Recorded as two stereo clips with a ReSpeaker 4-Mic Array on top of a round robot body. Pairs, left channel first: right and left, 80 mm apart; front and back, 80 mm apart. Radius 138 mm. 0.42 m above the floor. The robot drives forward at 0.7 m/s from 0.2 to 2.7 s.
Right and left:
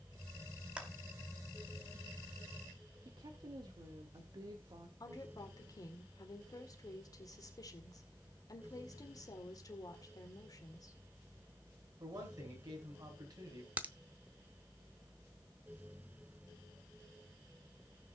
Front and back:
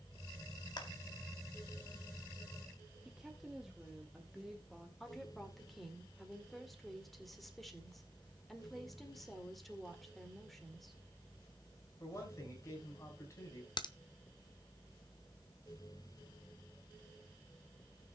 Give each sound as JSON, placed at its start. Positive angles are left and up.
{"t": 0.8, "sound": "a clap", "azimuth_deg": 15, "distance_m": 2.0}
{"t": 3.0, "sound": "a woman speaking", "azimuth_deg": 95, "distance_m": 1.7}
{"t": 5.0, "sound": "a woman speaking", "azimuth_deg": -90, "distance_m": 1.9}
{"t": 12.0, "sound": "a man speaking", "azimuth_deg": 55, "distance_m": 4.5}
{"t": 13.8, "sound": "a crack", "azimuth_deg": 20, "distance_m": 0.9}